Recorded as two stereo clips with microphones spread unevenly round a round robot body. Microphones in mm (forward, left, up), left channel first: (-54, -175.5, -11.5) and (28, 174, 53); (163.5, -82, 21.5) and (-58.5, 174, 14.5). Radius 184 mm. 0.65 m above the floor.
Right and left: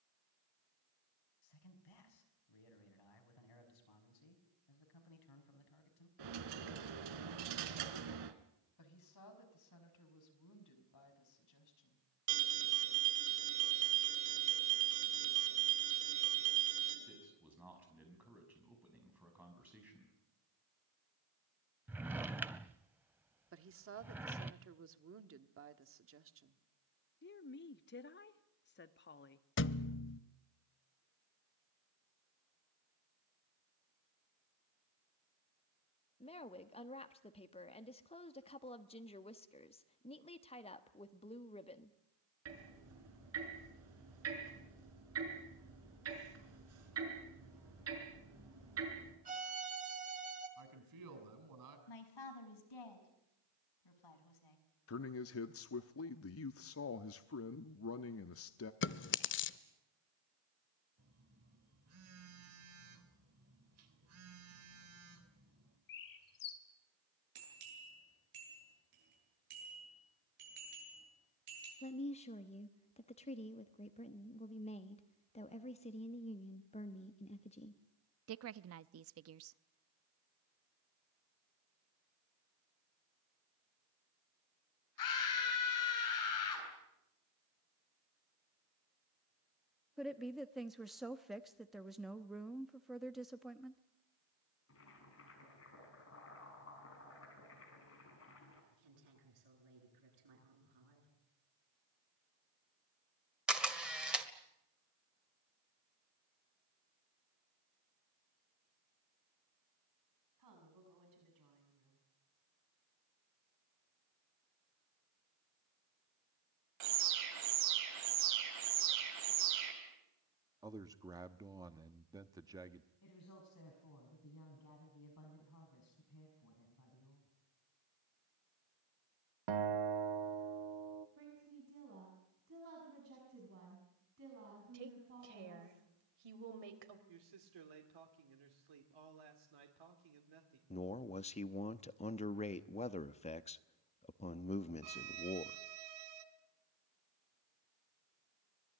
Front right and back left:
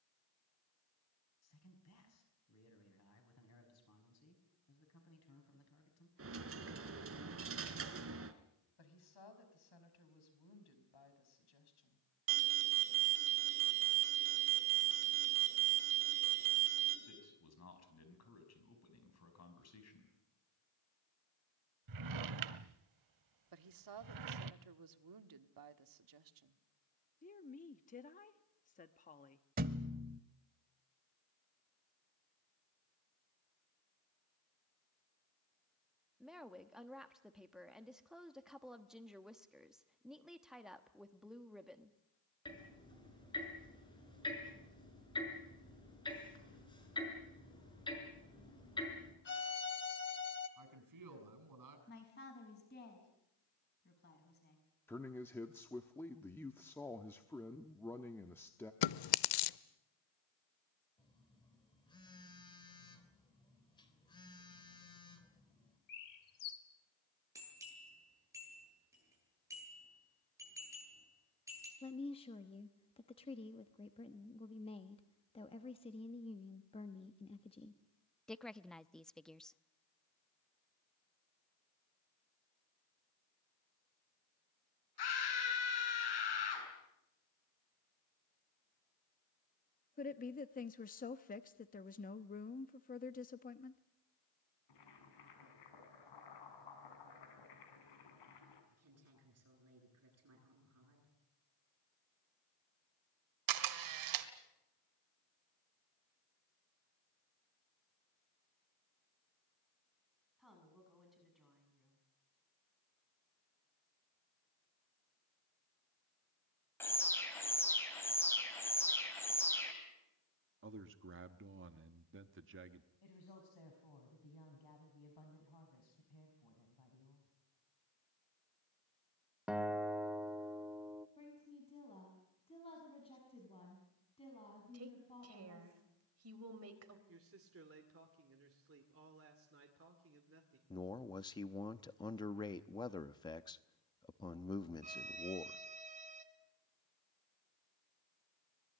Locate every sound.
1.4 s a man speaking: 95° right, 6 m
6.2 s a dropped coin: 85° left, 1.8 m
8.8 s a woman speaking: 65° right, 5 m
12.3 s an alarm: 115° left, 4 m
17.1 s a man speaking: 10° right, 5.5 m
21.9 s a drawer: 155° left, 0.7 m
23.5 s a woman speaking: 135° left, 1.3 m
27.2 s a woman speaking: 105° right, 1.0 m
29.6 s a thud: 160° right, 0.9 m
36.2 s a woman speaking: 145° right, 1.1 m
42.5 s ticking: 25° left, 6.5 m
49.2 s a violin: 5° left, 2.5 m
50.6 s a man speaking: 110° left, 6.5 m
51.9 s a man speaking: 115° right, 5 m
54.9 s a man speaking: 135° right, 0.9 m
58.8 s chewing: 40° right, 0.7 m
61.0 s a phone buzzing: 25° left, 3.5 m
65.9 s a bird: 85° right, 3 m
67.3 s a bell: 50° left, 10 m
71.8 s a woman speaking: 105° right, 1.1 m
78.3 s a woman speaking: 40° left, 0.6 m
85.0 s a scream: 70° right, 8 m
90.0 s a woman speaking: 35° right, 0.9 m
94.7 s boiling: 50° right, 6 m
98.7 s a woman speaking: 90° left, 10 m
103.5 s a camera shutter: 165° left, 1.7 m
110.4 s a woman speaking: 40° left, 7 m
116.8 s an alarm: 35° left, 3 m
120.6 s a man speaking: 165° left, 1.2 m
123.0 s a woman speaking: 60° right, 4.5 m
129.5 s a guitar: 45° left, 1.5 m
131.2 s a woman speaking: 25° left, 6 m
134.7 s a woman speaking: 90° left, 4.5 m
137.1 s a man speaking: 90° left, 2.5 m
140.7 s a man speaking: 115° right, 0.7 m
144.8 s a violin: 60° left, 1.8 m